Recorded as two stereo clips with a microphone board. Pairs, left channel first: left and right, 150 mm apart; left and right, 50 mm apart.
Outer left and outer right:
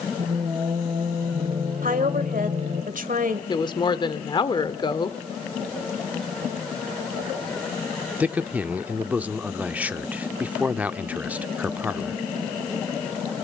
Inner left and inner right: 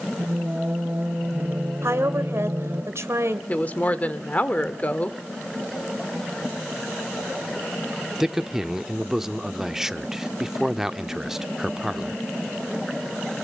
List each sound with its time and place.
0.2 s singing: 40° right (ahead or behind), 6.5 m
1.8 s a woman speaking: 60° right (ahead or behind), 2.0 m
3.5 s a woman speaking: 30° left (ahead or behind), 1.2 m
8.2 s a man speaking: 10° right (ahead or behind), 0.7 m